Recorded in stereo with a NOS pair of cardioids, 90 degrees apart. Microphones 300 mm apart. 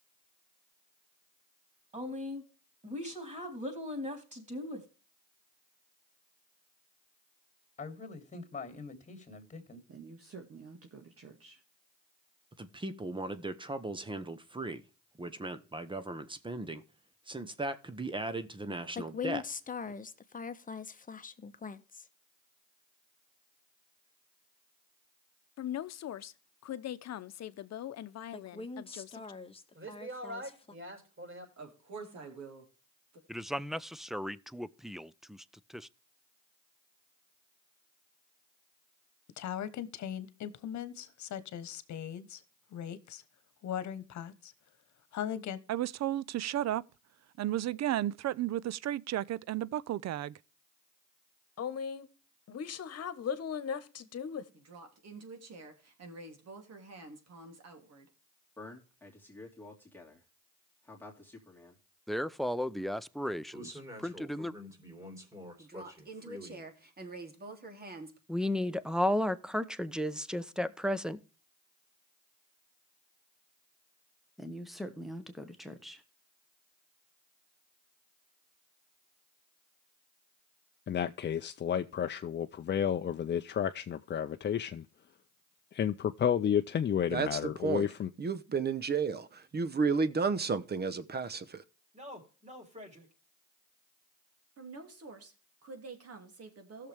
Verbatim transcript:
Only we shall have little enough to do with it. I really think my imitation of Dickens... Then you certainly ought to go to church. But the people wanted their troubles handled free, which meant by government spending, since that could be added to the national debt. Like winged stars, the fireflies flash and glance. From no source could they come save the bow and violin like of Joseph. Stars, the will this be all right? He asked, holding up. Of course I will. It is unnecessary to appeal to statistics. The tower contained implements such as spades, rakes, watering pots, hung against... I was told to shut up, and was again threatened with a straitjacket and a buckle gag. Only we shall have little enough to do with. He dropped into a chair and raised both her hands, palms outward. Vern, I disagree with you altogether. How about the Superman? There followed the aspirations, printed in the... To be once more he dropped into freely. a chair and raised both her hands. We need all our cartridges just at present. Then you certainly ought to go to church. In that case, the light pressure will prevail over the attraction of gravitation and propel the attenuated That's matter the point. away from... You've been in jail. You've really done something as a pacifist. No, no, Frederick. From no source could they come save the bow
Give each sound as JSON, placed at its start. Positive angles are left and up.
{"t": 1.9, "sound": "a woman speaking", "azimuth_deg": -25, "distance_m": 4.0}
{"t": 7.8, "sound": "a man speaking", "azimuth_deg": 25, "distance_m": 3.0}
{"t": 9.9, "sound": "a woman speaking", "azimuth_deg": -50, "distance_m": 1.8}
{"t": 12.5, "sound": "a man speaking", "azimuth_deg": -15, "distance_m": 0.9}
{"t": 18.9, "sound": "a woman speaking", "azimuth_deg": 25, "distance_m": 1.0}
{"t": 25.6, "sound": "a woman speaking", "azimuth_deg": 60, "distance_m": 0.8}
{"t": 28.3, "sound": "a woman speaking", "azimuth_deg": 20, "distance_m": 1.8}
{"t": 29.8, "sound": "a man speaking", "azimuth_deg": -40, "distance_m": 5.0}
{"t": 31.6, "sound": "a woman speaking", "azimuth_deg": -65, "distance_m": 4.0}
{"t": 33.3, "sound": "a man speaking", "azimuth_deg": 0, "distance_m": 0.5}
{"t": 39.3, "sound": "a woman speaking", "azimuth_deg": 70, "distance_m": 1.2}
{"t": 45.7, "sound": "a woman speaking", "azimuth_deg": -60, "distance_m": 0.5}
{"t": 51.6, "sound": "a woman speaking", "azimuth_deg": 55, "distance_m": 1.4}
{"t": 54.5, "sound": "a woman speaking", "azimuth_deg": -60, "distance_m": 3.0}
{"t": 58.6, "sound": "a man speaking", "azimuth_deg": 5, "distance_m": 2.5}
{"t": 62.1, "sound": "a man speaking", "azimuth_deg": 0, "distance_m": 0.6}
{"t": 63.5, "sound": "a man speaking", "azimuth_deg": -15, "distance_m": 3.5}
{"t": 65.6, "sound": "a woman speaking", "azimuth_deg": -30, "distance_m": 3.0}
{"t": 68.3, "sound": "a woman speaking", "azimuth_deg": -5, "distance_m": 0.9}
{"t": 74.4, "sound": "a woman speaking", "azimuth_deg": 0, "distance_m": 1.4}
{"t": 80.9, "sound": "a man speaking", "azimuth_deg": 35, "distance_m": 0.5}
{"t": 87.1, "sound": "a man speaking", "azimuth_deg": -35, "distance_m": 0.9}
{"t": 91.9, "sound": "a man speaking", "azimuth_deg": -25, "distance_m": 3.5}
{"t": 94.6, "sound": "a woman speaking", "azimuth_deg": -55, "distance_m": 3.0}